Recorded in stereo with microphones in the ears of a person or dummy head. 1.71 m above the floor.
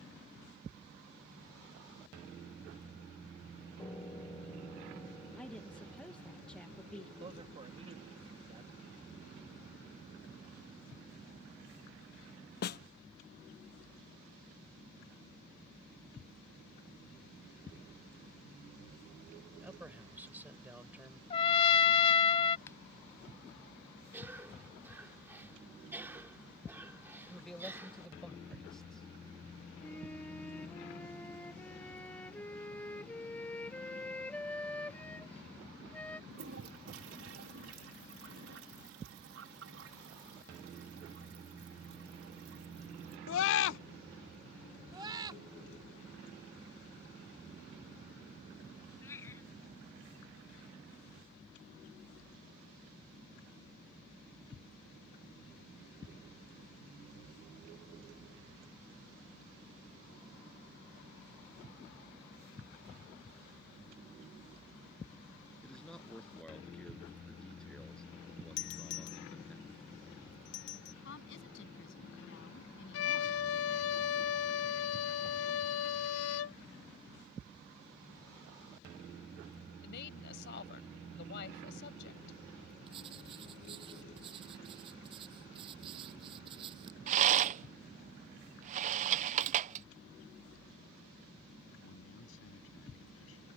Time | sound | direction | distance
3.8 | a piano | 25° left (ahead or behind) | ?
5.4 | a woman speaking | 10° left (ahead or behind) | ?
7.2 | a man speaking | 35° right (ahead or behind) | ?
12.6 | a snare drum | 45° left (ahead or behind) | ?
19.6 | a man speaking | 5° right (ahead or behind) | ?
21.3 | a trumpet | 40° left (ahead or behind) | ?
22.7 | a finger snap | 20° left (ahead or behind) | ?
24.1 | a cough | 5° right (ahead or behind) | ?
27.3 | a man speaking | 10° left (ahead or behind) | ?
29.8 | a flute | 15° left (ahead or behind) | ?
36.3 | a toilet flushing | 80° right | ?
43.3 | a scream | 80° left | ?
44.9 | a scream | 20° right (ahead or behind) | ?
49.0 | a cat meowing | 20° left (ahead or behind) | ?
65.6 | a man speaking | 10° left (ahead or behind) | ?
68.6 | a doorbell | 50° left (ahead or behind) | ?
71.0 | a woman speaking | 75° left (ahead or behind) | ?
72.9 | a violin | 70° left (ahead or behind) | ?
79.8 | a woman speaking | 70° left (ahead or behind) | ?
82.9 | writing | 25° right (ahead or behind) | ?
87.1 | a rattle | 40° right (ahead or behind) | ?
91.8 | a man speaking | 90° left | ?